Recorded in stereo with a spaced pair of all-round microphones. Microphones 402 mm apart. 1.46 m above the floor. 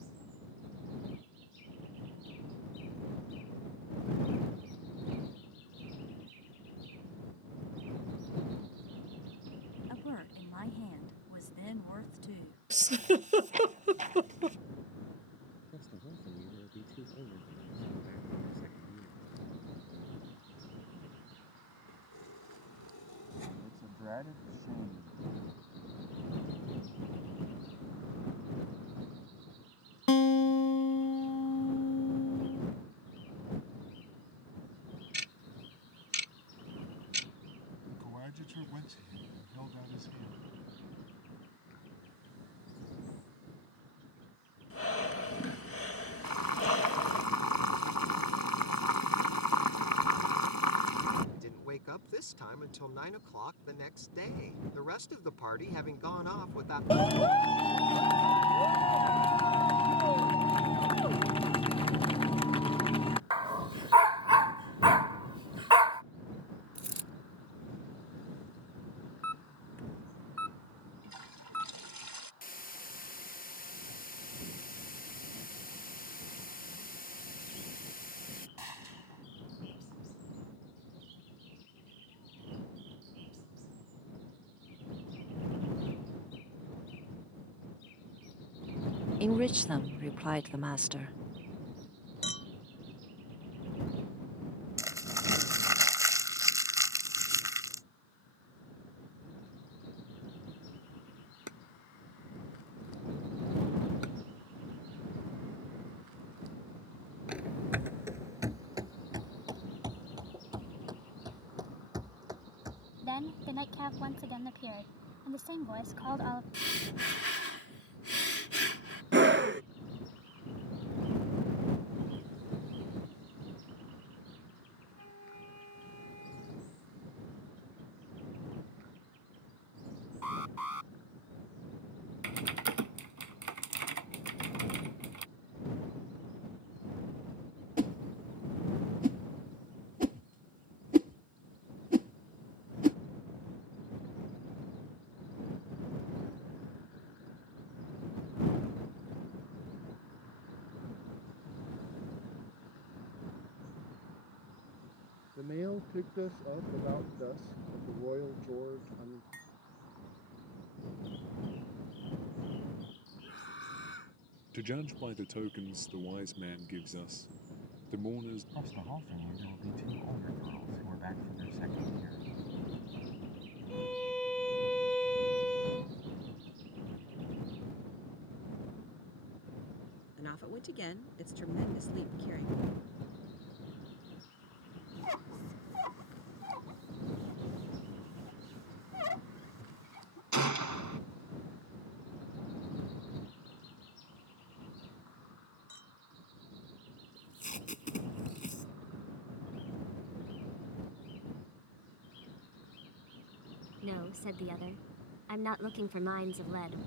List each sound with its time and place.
9.9 s a woman speaking: 65° left (ahead or behind)
12.7 s a giggle: 20° right (ahead or behind)
15.7 s a man speaking: 20° left (ahead or behind)
21.9 s keys jangling: 65° left (ahead or behind)
23.6 s a man speaking: 10° right (ahead or behind)
30.1 s a guitar: 55° left (ahead or behind)
35.1 s ticking: 25° right (ahead or behind)
37.9 s a man speaking: 90° right
44.7 s breathing: 35° left (ahead or behind)
46.2 s boiling: 55° left (ahead or behind)
51.4 s a man speaking: 50° left (ahead or behind)
56.9 s a clap: 15° left (ahead or behind)
63.3 s a dog barking: 10° right (ahead or behind)
66.8 s a dropped coin: 40° right (ahead or behind)
69.2 s a camera shutter: 5° left (ahead or behind)
71.0 s a toilet flushing: 60° right (ahead or behind)
72.4 s a hiss: 20° left (ahead or behind)
78.6 s a gunshot: 80° right
89.2 s a woman speaking: 5° right (ahead or behind)
92.2 s a clink: 15° left (ahead or behind)
94.8 s crumpling: 10° right (ahead or behind)
101.5 s chopping: 45° right (ahead or behind)
107.3 s running footsteps: 5° right (ahead or behind); by 112.9 s 10° right (ahead or behind)
113.0 s a woman speaking: 10° right (ahead or behind)
116.5 s breathing: 35° left (ahead or behind)
119.1 s a scream: 30° right (ahead or behind)
124.9 s a flute: 40° right (ahead or behind)
130.2 s an alarm: 55° right (ahead or behind)
132.2 s typing on a keyboard: 50° right (ahead or behind)
137.8 s a whoosh: 20° right (ahead or behind)
155.4 s a man speaking: 25° right (ahead or behind)
159.3 s cutlery clinking: 60° right (ahead or behind)
163.2 s a scream: 30° left (ahead or behind)
164.5 s a man speaking: 20° right (ahead or behind)
168.5 s a man speaking: 80° right
173.7 s a violin: centre (ahead or behind)
180.2 s a woman speaking: 30° left (ahead or behind)
184.9 s a squeak: 50° left (ahead or behind)
190.3 s a gunshot: 45° right (ahead or behind)
195.7 s a clink: 80° right
197.2 s tape being pulled: 20° left (ahead or behind)
203.8 s a woman speaking: 45° right (ahead or behind)